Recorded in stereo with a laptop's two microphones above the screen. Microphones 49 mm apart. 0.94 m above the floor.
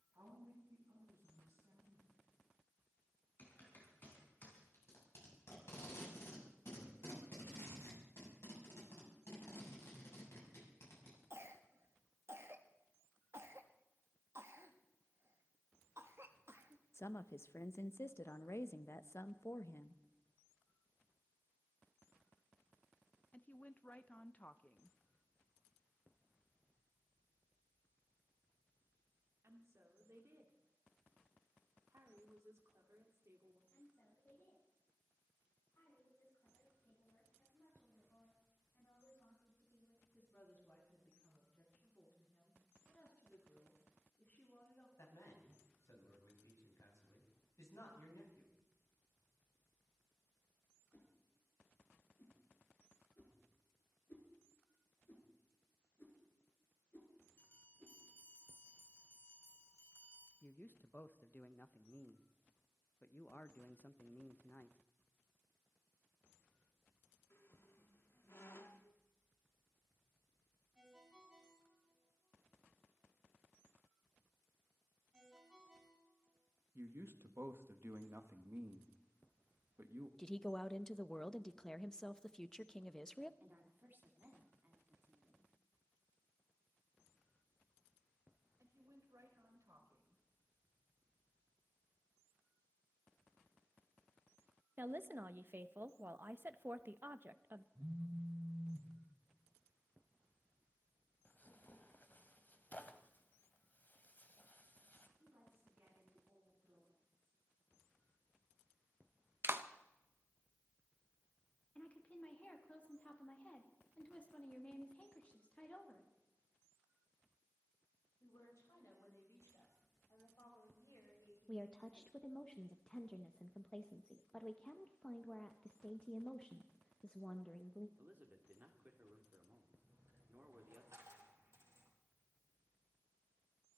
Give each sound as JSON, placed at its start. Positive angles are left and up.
{"t": 0.1, "sound": "a woman speaking", "side_deg": -55, "distance_m": 8.5}
{"t": 3.4, "sound": "typing on a keyboard", "side_deg": 40, "distance_m": 4.0}
{"t": 4.7, "sound": "tape being pulled", "side_deg": 55, "distance_m": 7.5}
{"t": 11.3, "sound": "a cough", "side_deg": -55, "distance_m": 1.5}
{"t": 16.9, "sound": "a woman speaking", "side_deg": 60, "distance_m": 0.7}
{"t": 23.3, "sound": "a woman speaking", "side_deg": 30, "distance_m": 0.5}
{"t": 29.4, "sound": "a woman speaking", "side_deg": -60, "distance_m": 2.5}
{"t": 33.7, "sound": "a woman speaking", "side_deg": 60, "distance_m": 8.5}
{"t": 40.1, "sound": "a woman speaking", "side_deg": 45, "distance_m": 9.5}
{"t": 45.0, "sound": "a man speaking", "side_deg": 80, "distance_m": 6.0}
{"t": 50.9, "sound": "a whoosh", "side_deg": 40, "distance_m": 3.5}
{"t": 57.4, "sound": "a bell", "side_deg": 50, "distance_m": 3.0}
{"t": 60.4, "sound": "a man speaking", "side_deg": 35, "distance_m": 0.8}
{"t": 67.3, "sound": "a squeak", "side_deg": 55, "distance_m": 1.3}
{"t": 70.8, "sound": "a ringtone", "side_deg": -15, "distance_m": 3.5}
{"t": 76.8, "sound": "a man speaking", "side_deg": -50, "distance_m": 1.6}
{"t": 80.2, "sound": "a woman speaking", "side_deg": 10, "distance_m": 0.8}
{"t": 83.4, "sound": "a woman speaking", "side_deg": -45, "distance_m": 1.7}
{"t": 88.6, "sound": "a woman speaking", "side_deg": -75, "distance_m": 5.0}
{"t": 94.8, "sound": "a woman speaking", "side_deg": -45, "distance_m": 0.8}
{"t": 97.8, "sound": "a phone buzzing", "side_deg": -30, "distance_m": 1.4}
{"t": 101.2, "sound": "tearing paper", "side_deg": 35, "distance_m": 1.2}
{"t": 105.2, "sound": "a woman speaking", "side_deg": -40, "distance_m": 9.0}
{"t": 109.4, "sound": "a clap", "side_deg": -45, "distance_m": 0.7}
{"t": 111.8, "sound": "a woman speaking", "side_deg": 25, "distance_m": 1.8}
{"t": 118.2, "sound": "a woman speaking", "side_deg": 80, "distance_m": 4.5}
{"t": 121.5, "sound": "a woman speaking", "side_deg": 20, "distance_m": 0.7}
{"t": 128.0, "sound": "a man speaking", "side_deg": -40, "distance_m": 3.0}
{"t": 129.8, "sound": "a dropped coin", "side_deg": -65, "distance_m": 4.0}